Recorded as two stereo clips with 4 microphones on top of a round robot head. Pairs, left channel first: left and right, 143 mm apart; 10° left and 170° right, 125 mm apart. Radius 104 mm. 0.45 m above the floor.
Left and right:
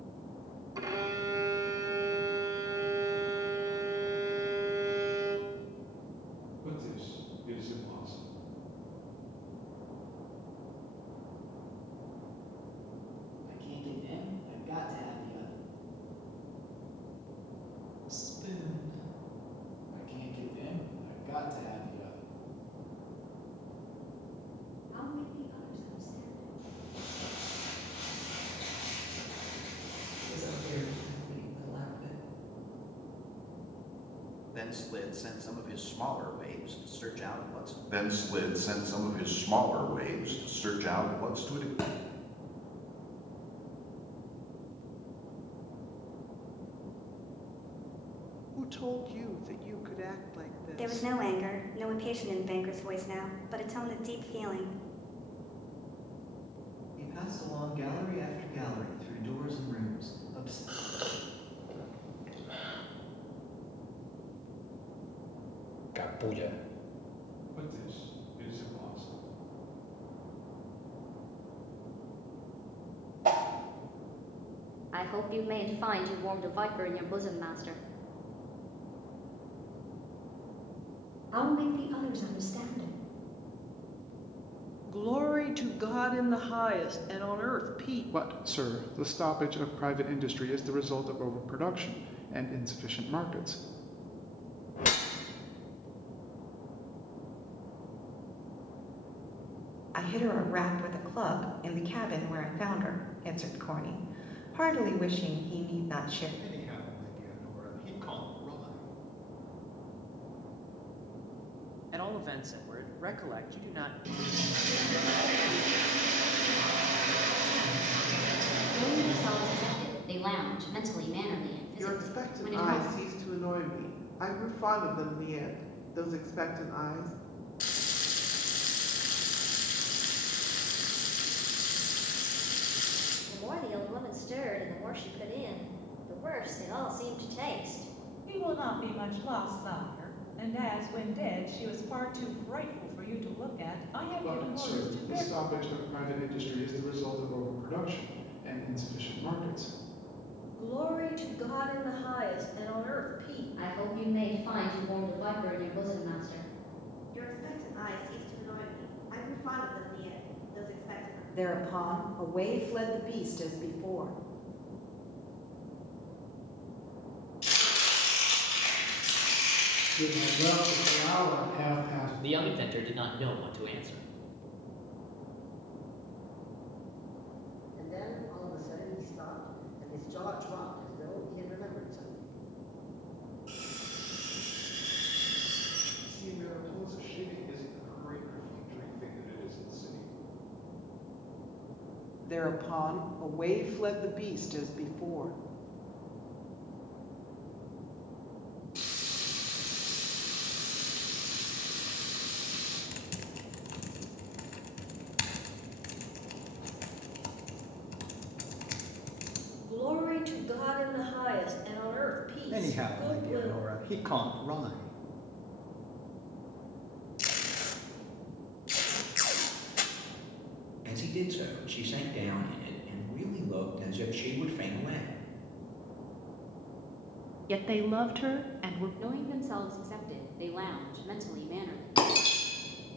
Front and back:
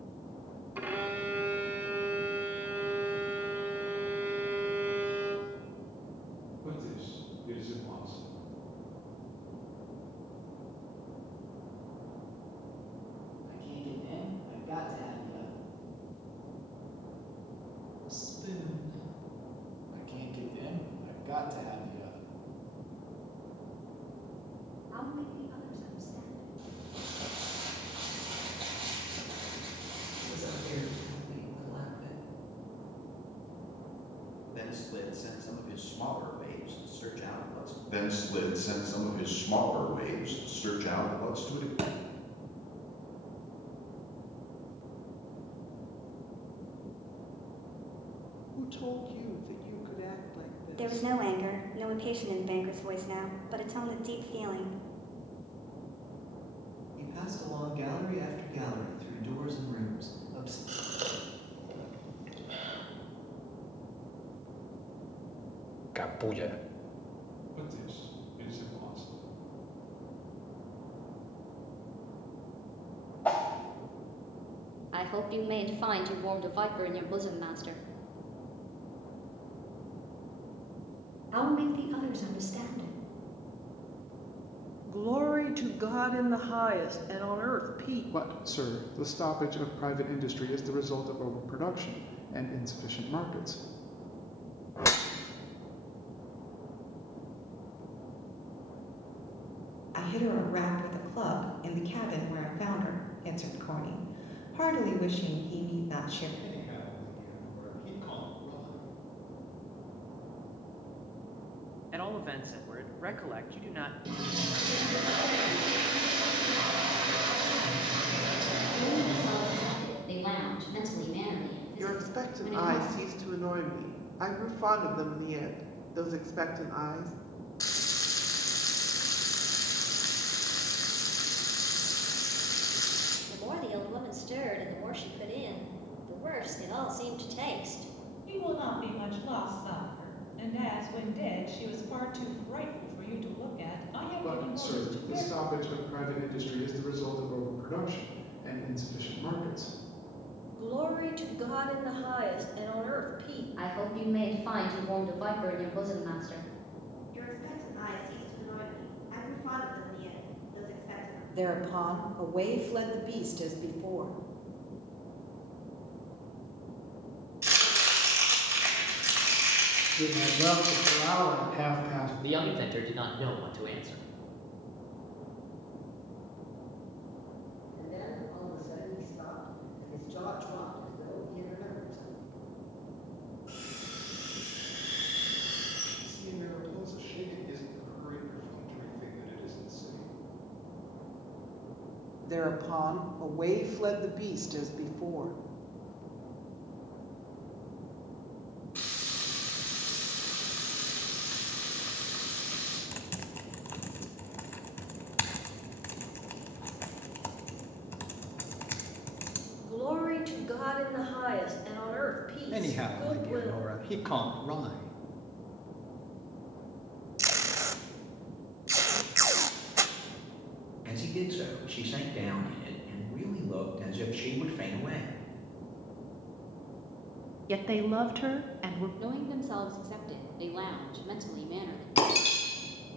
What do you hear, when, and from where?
0.8 s a violin: 115° right, 1.0 m
6.6 s a man speaking: 105° right, 4 m
13.4 s a man speaking: 115° right, 3.5 m
18.1 s a woman speaking: 115° right, 2.5 m
19.9 s a man speaking: 150° left, 3.5 m
24.9 s a woman speaking: 130° left, 6.5 m
26.6 s crumpling: 150° left, 3 m
30.2 s a woman speaking: 135° right, 6.5 m
34.5 s a man speaking: 5° left, 3 m
37.9 s a man speaking: 15° right, 2.5 m
41.8 s a thud: 165° left, 1.5 m
48.6 s a woman speaking: straight ahead, 1.3 m
50.8 s a woman speaking: straight behind, 1.5 m
57.0 s a man speaking: 170° left, 4 m
60.7 s a gasp: 170° right, 1.3 m
66.0 s a man speaking: 90° left, 1.3 m
67.5 s a man speaking: 165° right, 3 m
73.2 s a whoosh: 70° right, 1.1 m
74.9 s a woman speaking: 160° right, 1.1 m
81.3 s a woman speaking: 150° right, 1.9 m
84.9 s a woman speaking: 170° right, 1.0 m
88.1 s a man speaking: 15° right, 0.9 m
94.8 s a whoosh: 75° left, 1.1 m
99.9 s a woman speaking: 10° left, 2 m
106.4 s a man speaking: 5° right, 4 m
111.9 s a man speaking: 115° right, 0.8 m
114.0 s a toilet flushing: 115° right, 1.5 m
118.8 s a woman speaking: straight ahead, 4.5 m
121.8 s a woman speaking: 150° left, 1.7 m
127.6 s frying: 70° left, 1.2 m
133.3 s a woman speaking: 165° right, 1.6 m
138.3 s a woman speaking: 20° left, 2.5 m
144.2 s a man speaking: 70° left, 5 m
150.5 s a woman speaking: 160° left, 2 m
153.6 s a woman speaking: 100° left, 2.5 m
157.1 s a woman speaking: 35° left, 4 m
161.3 s a woman speaking: 165° left, 2.5 m
167.4 s chopping: 130° left, 3 m
170.0 s a man speaking: 90° left, 3 m
172.2 s a man speaking: 120° right, 1.7 m
177.8 s a man speaking: 25° left, 5.5 m
183.5 s cutlery clinking: 60° right, 3.5 m
186.0 s a man speaking: 165° left, 5.5 m
192.2 s a woman speaking: 165° left, 1.3 m
198.8 s frying: 85° left, 6 m
202.9 s typing on a keyboard: 85° left, 0.8 m
209.6 s a woman speaking: 85° right, 2 m
212.5 s a man speaking: 75° right, 1.2 m
217.2 s tape being pulled: 125° left, 0.6 m
220.8 s a man speaking: 90° right, 2.5 m
227.5 s a woman speaking: 140° right, 0.8 m
229.0 s a woman speaking: 150° right, 1.2 m
232.0 s breaking glass: 40° left, 2.5 m